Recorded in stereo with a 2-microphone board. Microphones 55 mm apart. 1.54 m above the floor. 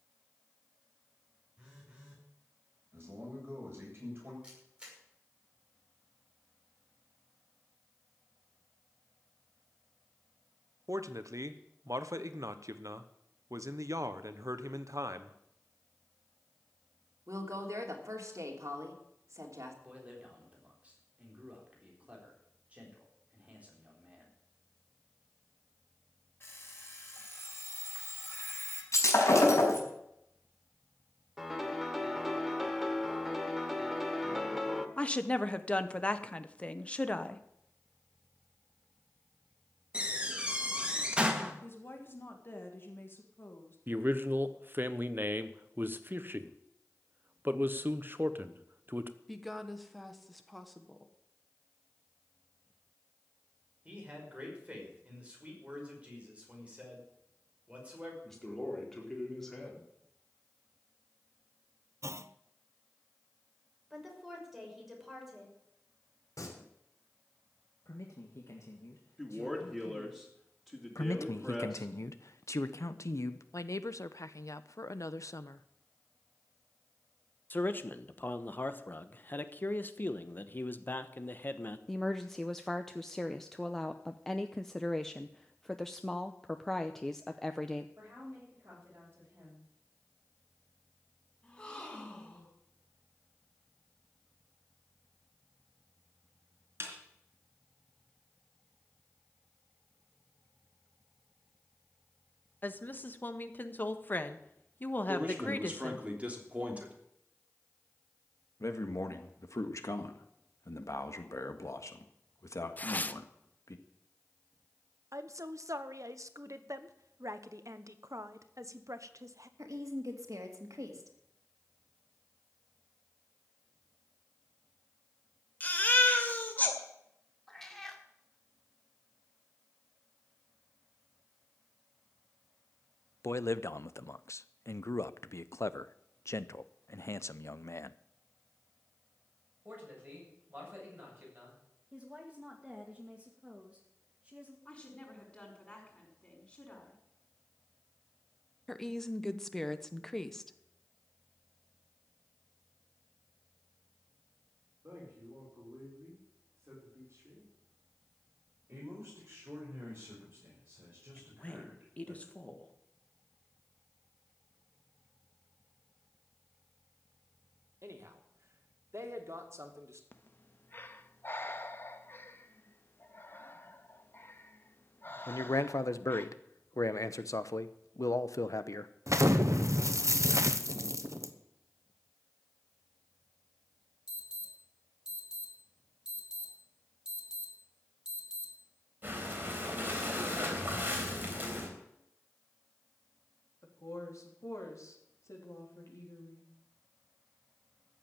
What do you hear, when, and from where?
1.6 s a phone buzzing: 20° right (ahead or behind), 6 m
2.9 s a man speaking: 40° right (ahead or behind), 8 m
4.4 s a camera shutter: 20° right (ahead or behind), 6 m
10.9 s a man speaking: 75° right (ahead or behind), 1.1 m
17.3 s a woman speaking: 70° right (ahead or behind), 3 m
19.8 s a man speaking: 25° right (ahead or behind), 4 m
26.4 s an alarm clock: 45° left (ahead or behind), 5 m
28.9 s breaking glass: 65° left (ahead or behind), 4.5 m
31.4 s a piano: 5° right (ahead or behind), 1.6 m
35.0 s a woman speaking: 25° left (ahead or behind), 1.1 m
39.9 s a door slam: 20° right (ahead or behind), 1.7 m
41.6 s a woman speaking: 45° left (ahead or behind), 1.8 m
43.9 s a man speaking: 40° right (ahead or behind), 0.9 m
49.3 s a woman speaking: centre (ahead or behind), 1.4 m
53.9 s a man speaking: 25° right (ahead or behind), 5.5 m
58.2 s a man speaking: 10° left (ahead or behind), 4.5 m
62.0 s a clunk: 60° right (ahead or behind), 0.6 m
63.9 s a woman speaking: 5° right (ahead or behind), 6 m
66.4 s singing: 80° left, 5.5 m
67.8 s a man speaking: 60° left (ahead or behind), 1.8 m
69.2 s a man speaking: 5° left (ahead or behind), 3 m
71.0 s a man speaking: 65° left (ahead or behind), 1.1 m
73.5 s a woman speaking: 75° left (ahead or behind), 0.8 m
77.5 s a man speaking: 40° left (ahead or behind), 1.0 m
81.9 s a woman speaking: 5° left (ahead or behind), 0.7 m
88.0 s a woman speaking: 40° right (ahead or behind), 7.5 m
91.4 s a gasp: 20° left (ahead or behind), 5 m
96.8 s a snare drum: 50° right (ahead or behind), 3.5 m
102.6 s a woman speaking: 35° left (ahead or behind), 1.3 m
105.1 s a man speaking: 25° right (ahead or behind), 3 m
108.6 s a man speaking: 65° left (ahead or behind), 1.6 m
112.8 s tearing paper: 30° left (ahead or behind), 0.6 m
115.1 s a woman speaking: 75° right (ahead or behind), 1.1 m
119.6 s a woman speaking: 90° right, 2.5 m
125.6 s a baby crying: 30° left (ahead or behind), 2 m
127.5 s a cat meowing: 10° left (ahead or behind), 1.9 m
133.2 s a man speaking: 60° left (ahead or behind), 0.6 m
139.7 s a man speaking: 35° right (ahead or behind), 8.5 m
141.9 s a woman speaking: 20° right (ahead or behind), 2 m
144.7 s a woman speaking: 15° left (ahead or behind), 5 m
148.7 s a woman speaking: 5° left (ahead or behind), 1.0 m
154.8 s a man speaking: 50° right (ahead or behind), 6 m
158.7 s a man speaking: 35° right (ahead or behind), 5.5 m
161.2 s a woman speaking: 25° left (ahead or behind), 2.0 m
167.8 s a man speaking: 60° right (ahead or behind), 2 m
170.1 s breathing: 40° left (ahead or behind), 1.1 m
175.3 s a man speaking: 75° left (ahead or behind), 0.9 m
179.1 s an explosion: 65° right (ahead or behind), 1.0 m
184.1 s an alarm: 15° right (ahead or behind), 9.5 m
189.0 s breathing: 35° right (ahead or behind), 3.5 m
193.6 s a woman speaking: 70° left (ahead or behind), 3.5 m